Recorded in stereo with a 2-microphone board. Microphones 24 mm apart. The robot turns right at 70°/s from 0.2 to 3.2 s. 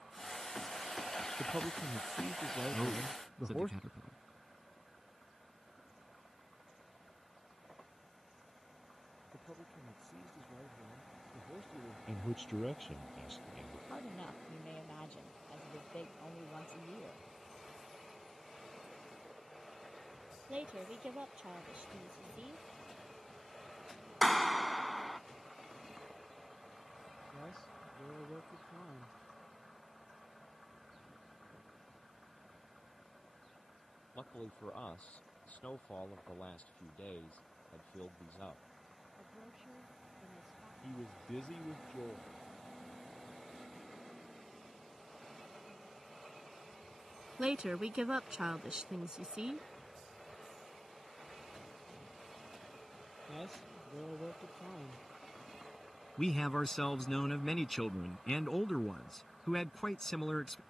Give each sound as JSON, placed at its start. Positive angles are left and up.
{"t": 1.4, "sound": "a man speaking", "azimuth_deg": -100}
{"t": 2.7, "sound": "a man speaking", "side_deg": -15}
{"t": 9.3, "sound": "a man speaking", "side_deg": 5}
{"t": 12.1, "sound": "a man speaking", "side_deg": 5}
{"t": 13.9, "sound": "a woman speaking", "side_deg": 65}
{"t": 20.5, "sound": "a woman speaking", "side_deg": -60}
{"t": 24.2, "sound": "a clap", "side_deg": 10}
{"t": 27.3, "sound": "a man speaking", "side_deg": 25}
{"t": 34.1, "sound": "a man speaking", "side_deg": 75}
{"t": 39.2, "sound": "a woman speaking", "side_deg": -25}
{"t": 40.8, "sound": "a man speaking", "side_deg": 40}
{"t": 47.4, "sound": "a woman speaking", "side_deg": -45}
{"t": 53.3, "sound": "a man speaking", "side_deg": 5}
{"t": 56.2, "sound": "a man speaking", "side_deg": 20}